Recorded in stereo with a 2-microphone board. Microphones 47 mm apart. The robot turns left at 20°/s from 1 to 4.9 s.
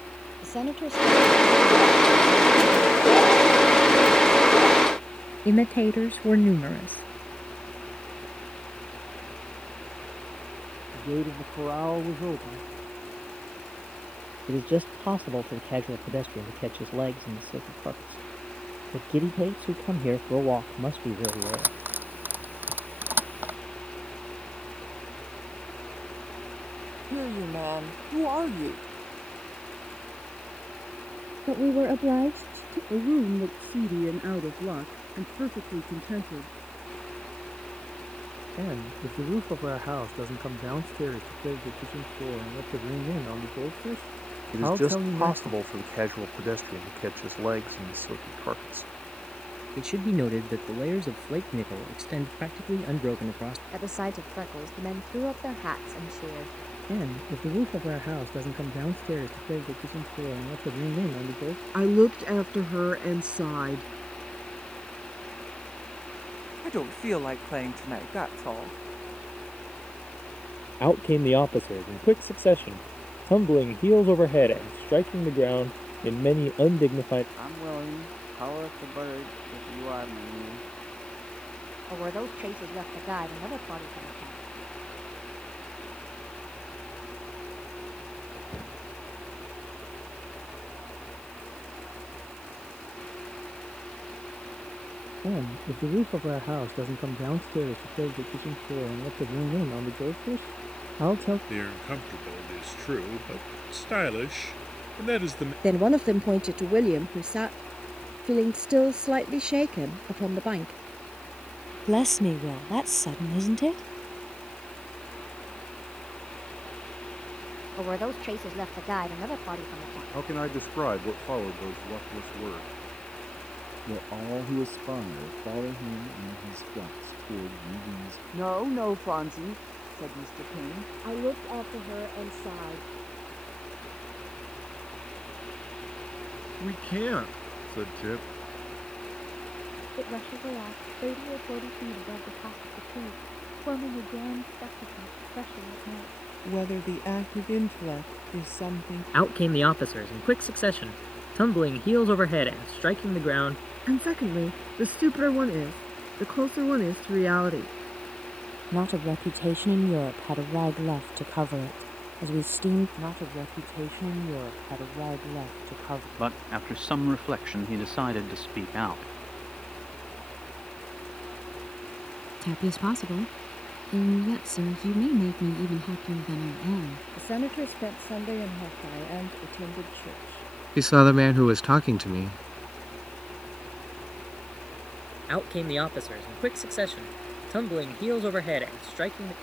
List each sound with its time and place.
0.4 s a woman speaking: 10° right; by 3.5 s 60° right
5.5 s a woman speaking: 40° left (ahead or behind)
10.9 s a man speaking: 30° right (ahead or behind)
14.5 s a man speaking: 30° right (ahead or behind)
21.2 s cutlery clinking: 45° right (ahead or behind)
27.1 s a woman speaking: 60° right (ahead or behind)
31.5 s a woman speaking: 60° right (ahead or behind)
32.9 s a woman speaking: 40° right (ahead or behind)
38.6 s a man speaking: 55° right (ahead or behind)
44.5 s a man speaking: 45° right (ahead or behind)
49.8 s a man speaking: 15° right (ahead or behind)
53.7 s a woman speaking: 15° right (ahead or behind)
56.9 s a man speaking: 55° right (ahead or behind)
61.7 s a woman speaking: 25° right (ahead or behind)
66.6 s a woman speaking: 15° left (ahead or behind)
70.8 s a man speaking: 45° left (ahead or behind)
77.3 s a man speaking: 60° right (ahead or behind)
81.9 s a woman speaking: 30° right (ahead or behind)
88.5 s a cupboard door: 15° left (ahead or behind)
95.2 s a man speaking: 60° right (ahead or behind)
101.5 s a man speaking: 5° right (ahead or behind)
105.6 s a woman speaking: 20° right (ahead or behind)
111.9 s a woman speaking: 5° left (ahead or behind)
117.8 s a woman speaking: 5° left (ahead or behind)
120.1 s a man speaking: 45° left (ahead or behind)
123.9 s a man speaking: 70° right (ahead or behind)
128.3 s a woman speaking: 20° right (ahead or behind)
131.0 s a woman speaking: 80° right
136.6 s a man speaking: 30° left (ahead or behind)
140.0 s a woman speaking: 30° left (ahead or behind)
146.4 s a woman speaking: 55° left (ahead or behind)
149.1 s a man speaking: 30° left (ahead or behind)
153.9 s a woman speaking: 30° right (ahead or behind)
158.7 s a woman speaking: 50° right (ahead or behind)
163.0 s a woman speaking: 65° right (ahead or behind)
166.2 s a man speaking: 20° right (ahead or behind)
172.4 s a woman speaking: 10° left (ahead or behind)
177.2 s a woman speaking: 45° left (ahead or behind)
180.8 s a man speaking: 15° right (ahead or behind)
185.3 s a man speaking: 10° right (ahead or behind)